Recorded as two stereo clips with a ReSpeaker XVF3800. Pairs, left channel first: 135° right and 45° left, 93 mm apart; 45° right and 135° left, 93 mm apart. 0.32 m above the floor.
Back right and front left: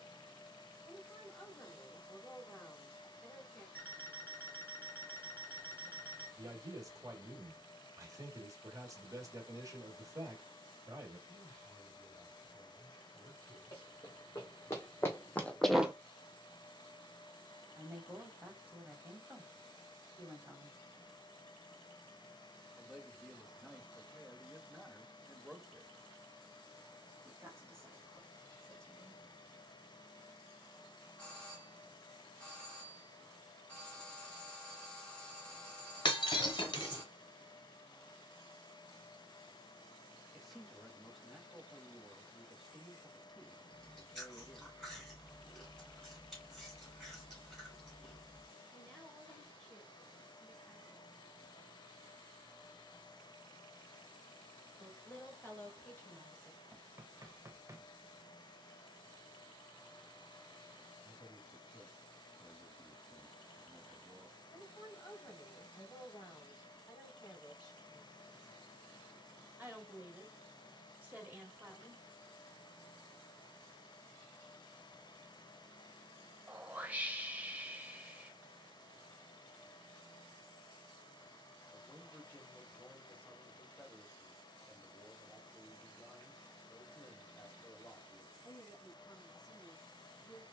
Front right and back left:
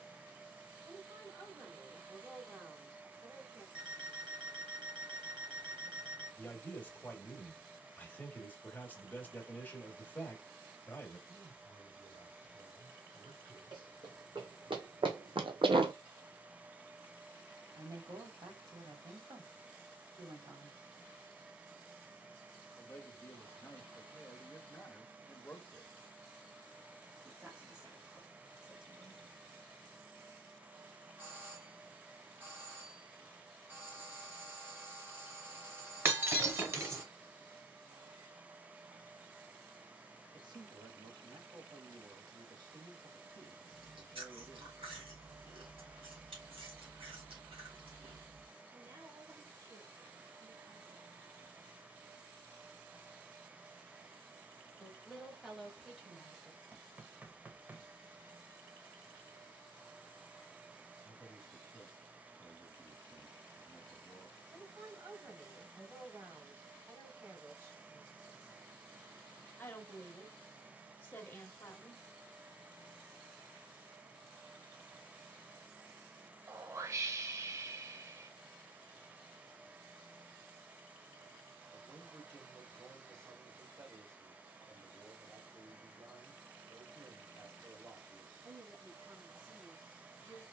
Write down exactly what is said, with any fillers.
Anytime opening will go round. Very careful. The idea is quite unique. I think it is perhaps the best definition of the fact that I have. And it goes back to what I came from, he went on. The Lego deal is nice, but fair in this manner, it broke it. You've got to decide, said Tyrion. It seemed to her the most natural thing in the world to make a steaming cup of tea and carry it in. And now all of us cheered for her in the castle. The little fellow patronized it. Nobody's to kiss. There will be a king. Not the war. Anytime over me will go round. I don't care which. I don't believe it, said Anne flatly. When Virginia joined the Southern Confederacy and the war had actually begun, those men cast their lot with. Oh, let me come and see you. Here's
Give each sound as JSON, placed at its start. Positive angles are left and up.
{"t": 0.8, "sound": "a woman speaking", "azimuth_deg": 155, "distance_m": 1.4}
{"t": 3.8, "sound": "an alarm clock", "azimuth_deg": 155, "distance_m": 2.5}
{"t": 6.4, "sound": "a man speaking", "azimuth_deg": 15, "distance_m": 1.1}
{"t": 11.3, "sound": "a man speaking", "azimuth_deg": 140, "distance_m": 2.5}
{"t": 13.7, "sound": "running footsteps", "azimuth_deg": 170, "distance_m": 2.5}
{"t": 17.8, "sound": "a woman speaking", "azimuth_deg": 115, "distance_m": 1.4}
{"t": 22.8, "sound": "a man speaking", "azimuth_deg": -30, "distance_m": 0.9}
{"t": 27.2, "sound": "a woman speaking", "azimuth_deg": 70, "distance_m": 1.5}
{"t": 31.2, "sound": "a doorbell", "azimuth_deg": 165, "distance_m": 1.5}
{"t": 36.0, "sound": "breaking glass", "azimuth_deg": -165, "distance_m": 1.0}
{"t": 40.3, "sound": "a man speaking", "azimuth_deg": 135, "distance_m": 1.3}
{"t": 43.7, "sound": "chewing", "azimuth_deg": 140, "distance_m": 2.0}
{"t": 48.7, "sound": "a woman speaking", "azimuth_deg": 140, "distance_m": 0.9}
{"t": 54.8, "sound": "a woman speaking", "azimuth_deg": -135, "distance_m": 1.4}
{"t": 56.7, "sound": "knocking", "azimuth_deg": 75, "distance_m": 0.6}
{"t": 61.0, "sound": "a man speaking", "azimuth_deg": 25, "distance_m": 1.6}
{"t": 64.5, "sound": "a woman speaking", "azimuth_deg": -170, "distance_m": 1.5}
{"t": 69.6, "sound": "a woman speaking", "azimuth_deg": -5, "distance_m": 1.1}
{"t": 76.5, "sound": "a whoosh", "azimuth_deg": 105, "distance_m": 0.6}
{"t": 81.7, "sound": "a man speaking", "azimuth_deg": 170, "distance_m": 1.1}
{"t": 88.4, "sound": "a woman speaking", "azimuth_deg": 175, "distance_m": 3.0}